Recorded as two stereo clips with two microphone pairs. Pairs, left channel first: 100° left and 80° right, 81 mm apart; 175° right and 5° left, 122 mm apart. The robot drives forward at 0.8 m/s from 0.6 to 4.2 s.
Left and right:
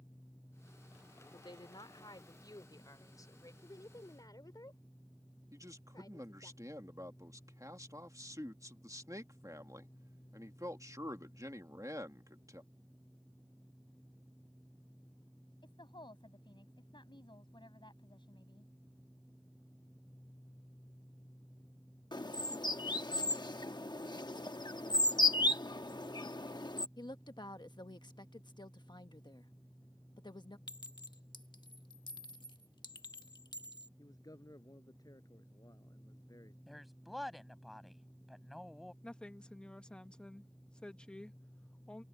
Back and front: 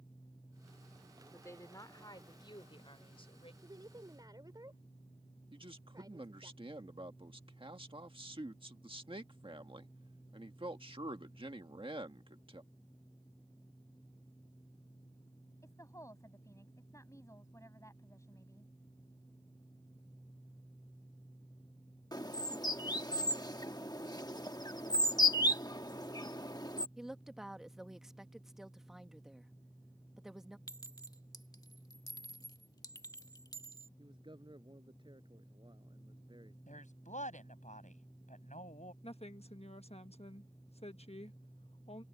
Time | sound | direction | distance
1.3 | a woman speaking | 115° left | ?
3.6 | a woman speaking | 55° left | ?
5.5 | a man speaking | 35° right | ?
15.6 | a woman speaking | 120° left | ?
22.1 | a bird | 130° left | ?
27.0 | a woman speaking | 90° left | ?
30.7 | a clink | 125° left | ?
34.0 | a man speaking | 55° left | ?
36.7 | a woman speaking | 170° right | ?
39.0 | a woman speaking | 175° left | ?